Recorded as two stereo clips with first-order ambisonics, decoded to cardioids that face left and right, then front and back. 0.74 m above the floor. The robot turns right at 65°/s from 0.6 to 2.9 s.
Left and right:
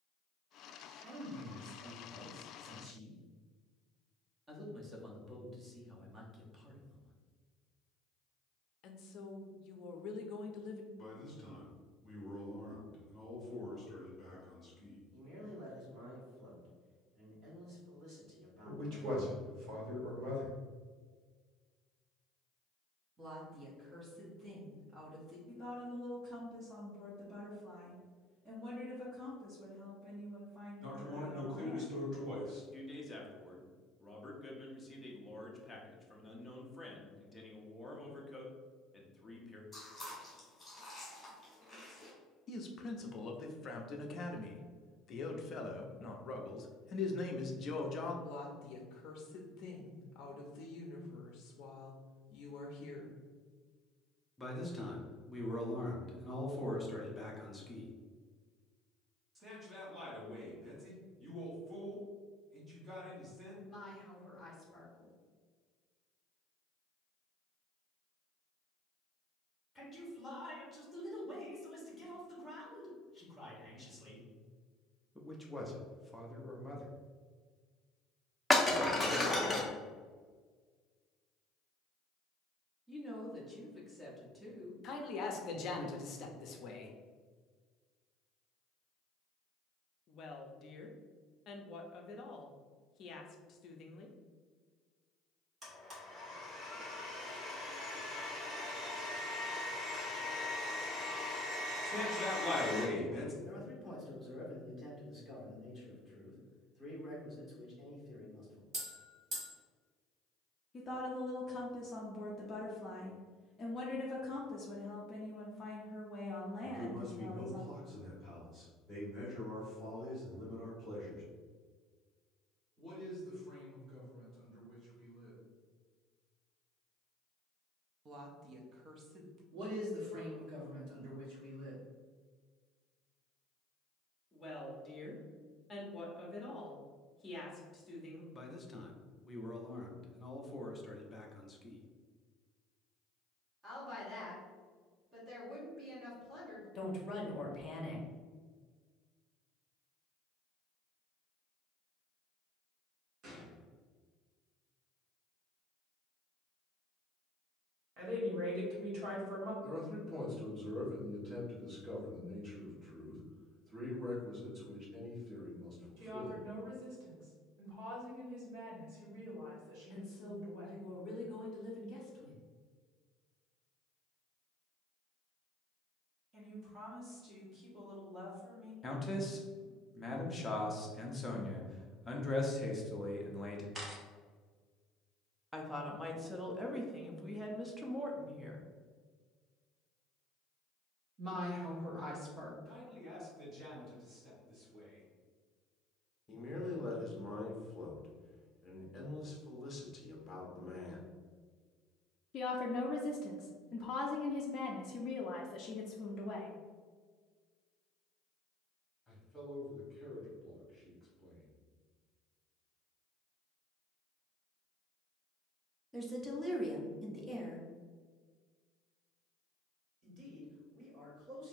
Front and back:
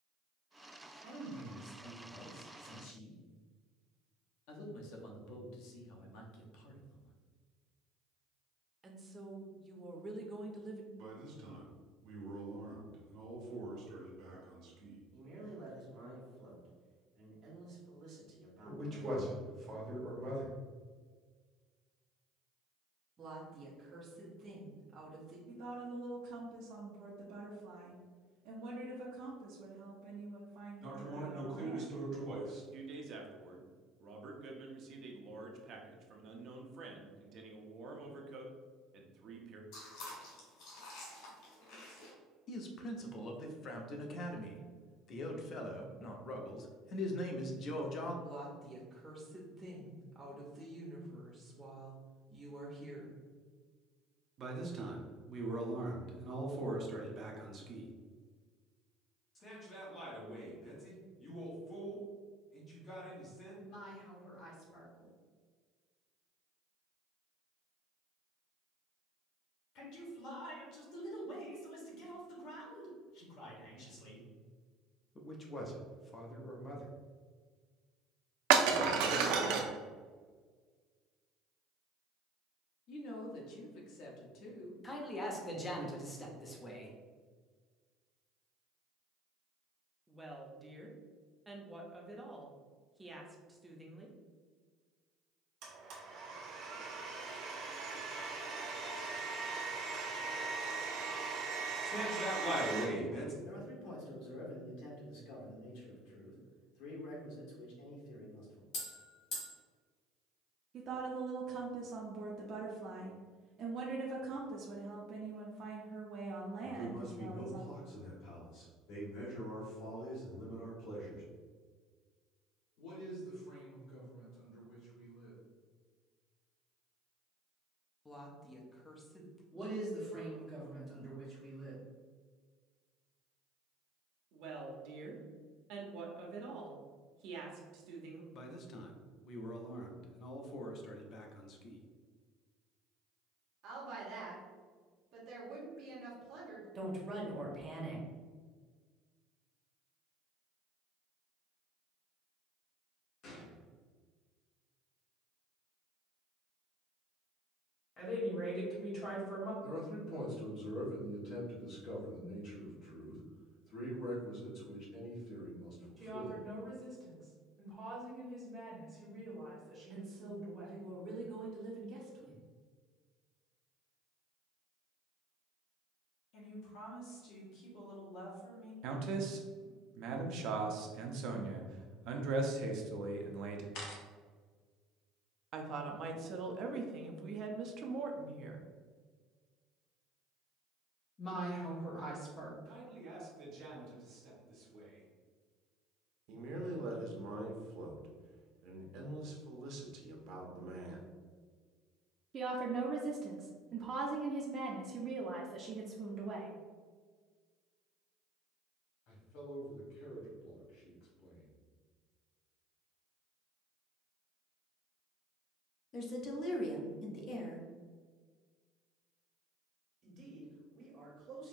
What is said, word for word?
And so you were really going to live in. Which was it, father or mother? Doctor wanted to know clearly stored twice. He is principal of the Frampton Academy. The old fellow, not Ruggles, and his name is George Ar- By this time, we were alarmed, and all four started back on ski. But which was it, father or mother? Kindly ask the janitor to step this way. Snatch that light away, Betsy. There are three points to observe in the attempt to discover the nature of truth. Three requisites which any theory must fulfill. He thought of the little compass on board the Butterfly and wondered if a compass would help anyone find her way on land. There must be no clocks in that palace. They measure our follies and limit our pleasures. What is the frame of government under which we live? Well, dear, and what of it all? He asked soothingly. By this time, we were alarmed, and all four started back on ski. I'll buy that, but there wouldn't be enough pleasure. Don't run or panic. At any rate, it can be tried for a month. There are three points to observe in the attempt to discover the nature of truth. Three requisites which any theory must fulfill. She offered no resistance, and pausing in his madness, he realized that she had slipped away. And so you were really going to live in Guestwick? Can you promise to keep a little love for me? Countess, Madame Chas, and Sonia undressed hastily and laid. I thought it might settle everything if we had Mister Morton here. My, how her eyes sparkled. Kindly ask the janitor to step this way. He merely let his mind float in an endless felicity about the man. She offered no resistance, and pausing in his madness, he realized that she had swooned away. I fell over the carriage block, she explained. There's a delirium in the air. Indeed, we are close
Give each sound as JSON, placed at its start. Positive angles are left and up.
{"t": 1.0, "sound": "a man speaking", "azimuth_deg": -150, "distance_m": 1.7}
{"t": 4.5, "sound": "a man speaking", "azimuth_deg": -15, "distance_m": 0.9}
{"t": 8.8, "sound": "a woman speaking", "azimuth_deg": 110, "distance_m": 0.6}
{"t": 11.0, "sound": "a man speaking", "azimuth_deg": 170, "distance_m": 1.4}
{"t": 15.1, "sound": "a man speaking", "azimuth_deg": -135, "distance_m": 1.7}
{"t": 18.6, "sound": "a man speaking", "azimuth_deg": -120, "distance_m": 1.6}
{"t": 23.2, "sound": "a woman speaking", "azimuth_deg": -135, "distance_m": 0.9}
{"t": 25.5, "sound": "a woman speaking", "azimuth_deg": -165, "distance_m": 0.9}
{"t": 30.8, "sound": "a man speaking", "azimuth_deg": -135, "distance_m": 2.0}
{"t": 32.7, "sound": "a man speaking", "azimuth_deg": 170, "distance_m": 0.7}
{"t": 39.7, "sound": "chewing", "azimuth_deg": 5, "distance_m": 1.6}
{"t": 42.5, "sound": "a man speaking", "azimuth_deg": 40, "distance_m": 0.6}
{"t": 48.2, "sound": "a woman speaking", "azimuth_deg": 100, "distance_m": 0.6}
{"t": 54.4, "sound": "a man speaking", "azimuth_deg": 170, "distance_m": 0.7}
{"t": 59.4, "sound": "a man speaking", "azimuth_deg": -30, "distance_m": 1.1}
{"t": 63.6, "sound": "a woman speaking", "azimuth_deg": -5, "distance_m": 1.4}
{"t": 69.8, "sound": "a man speaking", "azimuth_deg": 0, "distance_m": 1.6}
{"t": 75.2, "sound": "a man speaking", "azimuth_deg": 5, "distance_m": 0.5}
{"t": 78.5, "sound": "breaking glass", "azimuth_deg": 180, "distance_m": 0.7}
{"t": 82.9, "sound": "a woman speaking", "azimuth_deg": -5, "distance_m": 0.9}
{"t": 84.8, "sound": "a man speaking", "azimuth_deg": 65, "distance_m": 0.6}
{"t": 90.1, "sound": "a woman speaking", "azimuth_deg": 100, "distance_m": 0.6}
{"t": 95.6, "sound": "a blender", "azimuth_deg": -155, "distance_m": 1.2}
{"t": 101.8, "sound": "a man speaking", "azimuth_deg": 0, "distance_m": 1.2}
{"t": 103.4, "sound": "a man speaking", "azimuth_deg": -10, "distance_m": 1.7}
{"t": 108.7, "sound": "a bell", "azimuth_deg": -40, "distance_m": 1.7}
{"t": 110.7, "sound": "a woman speaking", "azimuth_deg": 155, "distance_m": 0.6}
{"t": 116.6, "sound": "a man speaking", "azimuth_deg": -5, "distance_m": 1.8}
{"t": 122.8, "sound": "a man speaking", "azimuth_deg": -5, "distance_m": 1.5}
{"t": 128.1, "sound": "a woman speaking", "azimuth_deg": -65, "distance_m": 0.6}
{"t": 129.5, "sound": "a man speaking", "azimuth_deg": -95, "distance_m": 1.2}
{"t": 134.3, "sound": "a woman speaking", "azimuth_deg": 170, "distance_m": 1.1}
{"t": 138.3, "sound": "a man speaking", "azimuth_deg": 20, "distance_m": 0.5}
{"t": 143.6, "sound": "a woman speaking", "azimuth_deg": -155, "distance_m": 1.5}
{"t": 146.8, "sound": "a woman speaking", "azimuth_deg": 125, "distance_m": 0.9}
{"t": 153.2, "sound": "a gunshot", "azimuth_deg": -40, "distance_m": 1.3}
{"t": 158.0, "sound": "a woman speaking", "azimuth_deg": -55, "distance_m": 1.8}
{"t": 159.6, "sound": "a man speaking", "azimuth_deg": -40, "distance_m": 1.6}
{"t": 166.0, "sound": "a woman speaking", "azimuth_deg": -105, "distance_m": 1.7}
{"t": 169.9, "sound": "a woman speaking", "azimuth_deg": 150, "distance_m": 1.4}
{"t": 176.3, "sound": "a woman speaking", "azimuth_deg": -25, "distance_m": 1.4}
{"t": 178.8, "sound": "a man speaking", "azimuth_deg": 165, "distance_m": 0.7}
{"t": 183.8, "sound": "a camera shutter", "azimuth_deg": -20, "distance_m": 0.9}
{"t": 185.5, "sound": "a woman speaking", "azimuth_deg": -175, "distance_m": 0.5}
{"t": 191.2, "sound": "a woman speaking", "azimuth_deg": -45, "distance_m": 1.2}
{"t": 192.7, "sound": "a man speaking", "azimuth_deg": -150, "distance_m": 1.6}
{"t": 196.3, "sound": "a man speaking", "azimuth_deg": 160, "distance_m": 0.9}
{"t": 202.3, "sound": "a woman speaking", "azimuth_deg": 130, "distance_m": 0.5}
{"t": 209.1, "sound": "a man speaking", "azimuth_deg": 10, "distance_m": 1.9}
{"t": 215.9, "sound": "a woman speaking", "azimuth_deg": -10, "distance_m": 0.7}
{"t": 220.0, "sound": "a man speaking", "azimuth_deg": -130, "distance_m": 1.9}